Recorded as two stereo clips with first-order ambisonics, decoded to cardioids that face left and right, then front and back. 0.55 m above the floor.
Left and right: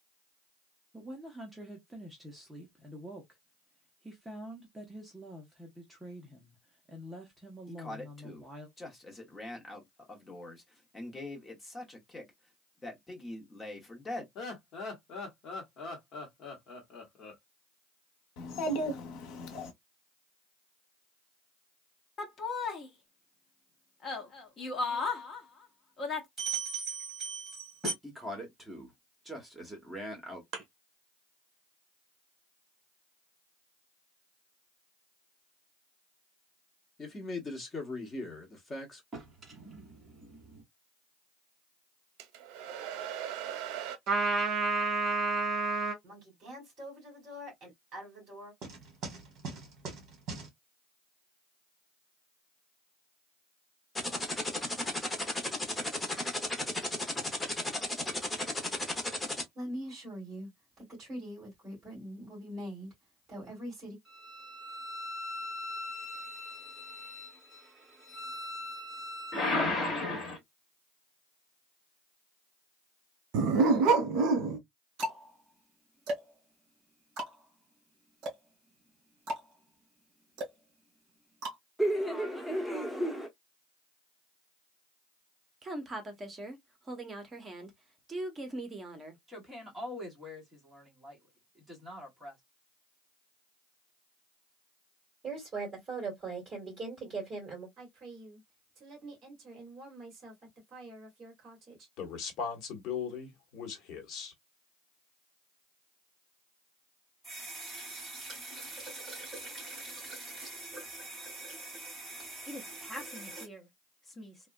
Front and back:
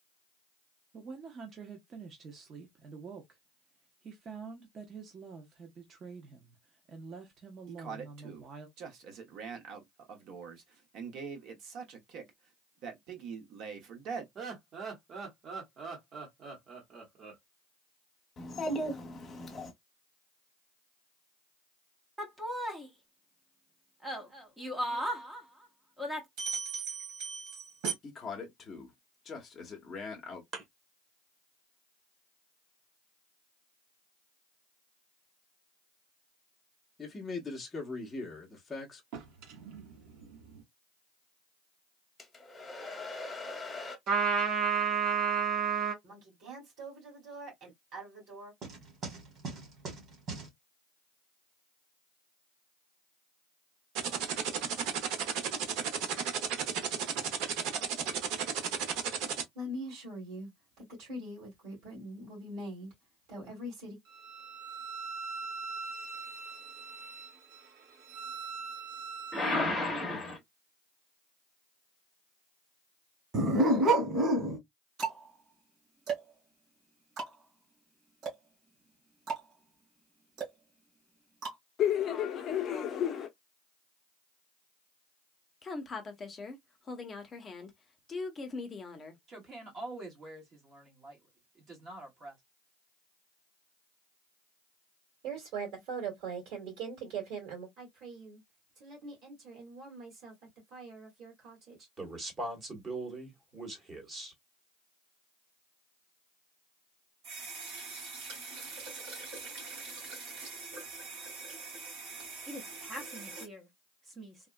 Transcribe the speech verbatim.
But when the hunter had finished his sleep and awoke, he found that his love had betrayed him and left him alone. He caught it on too, the wild... just as it ran out of doors, and gave it such a kick that Piggy lay for dead. I do. A boy. Oh, you are? Well, that's... He caught it too, just as it ran out. If he made the discovery here, the facts... Monkey danced over to the door and out of the door. Let me assure you that the treaty with Great Britain will be made, though every city... Come, Papa Fisher, holding out her hand. Do give me the honor. Chopin always wears his learning lightly. It does not oppress. Here's where the photoplay can begin to give him a... I pray you to let me enter and warm myself at the fire of your cottage. The responsibility was his. It is passing here, Smith.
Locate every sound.
0.9 s a woman speaking: 165° right, 0.6 m
7.7 s a man speaking: 165° left, 0.9 m
14.3 s laughter: 130° left, 1.0 m
18.4 s a child speaking: 70° left, 0.9 m
22.2 s laughter: 110° left, 0.8 m
26.4 s a bell: 170° right, 2.5 m
28.0 s a man speaking: 25° right, 0.9 m
30.5 s a thud: 125° right, 1.0 m
37.0 s a man speaking: 60° left, 0.8 m
39.1 s a drawer: 160° right, 1.3 m
42.2 s a hair dryer: 80° right, 0.6 m
44.1 s a trumpet: 135° right, 2 m
46.0 s a woman speaking: 140° right, 2.5 m
48.6 s knocking: 130° right, 1.6 m
54.0 s typing on a keyboard: 170° left, 0.7 m
59.5 s a woman speaking: 160° right, 2 m
64.0 s a violin: 165° right, 1.9 m
69.3 s a whoosh: 75° left, 1.2 m
73.3 s a dog barking: 125° right, 1.3 m
75.0 s ticking: 130° right, 1.9 m
81.8 s laughter: straight ahead, 0.7 m
85.6 s a woman speaking: 50° right, 0.7 m
89.3 s a woman speaking: 170° right, 1.4 m
95.2 s a woman speaking: 160° right, 2.5 m
97.8 s a woman speaking: 145° right, 1.8 m
102.0 s a man speaking: 115° left, 1.2 m
107.2 s a running tap: 165° right, 2.5 m
112.5 s a woman speaking: 145° left, 0.9 m